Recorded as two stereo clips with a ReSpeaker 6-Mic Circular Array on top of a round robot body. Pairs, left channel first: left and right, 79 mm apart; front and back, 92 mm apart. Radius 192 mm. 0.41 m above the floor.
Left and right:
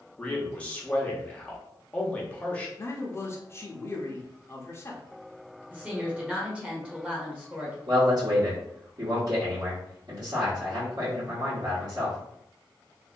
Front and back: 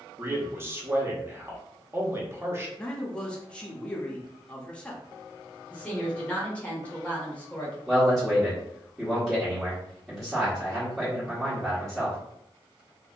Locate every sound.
0.2 s a man speaking: 145° left, 1.0 m
2.8 s a man speaking: 70° left, 0.8 m
5.7 s a woman speaking: 45° right, 1.4 m
7.9 s a man speaking: 95° right, 1.4 m